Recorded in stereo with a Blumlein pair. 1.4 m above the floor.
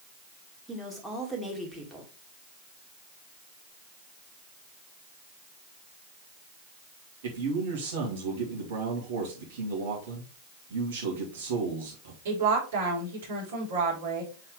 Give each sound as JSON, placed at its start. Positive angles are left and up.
{"t": 0.7, "sound": "a woman speaking", "azimuth_deg": -5, "distance_m": 2.5}
{"t": 7.2, "sound": "a man speaking", "azimuth_deg": -60, "distance_m": 2.5}
{"t": 12.2, "sound": "a woman speaking", "azimuth_deg": -55, "distance_m": 5.5}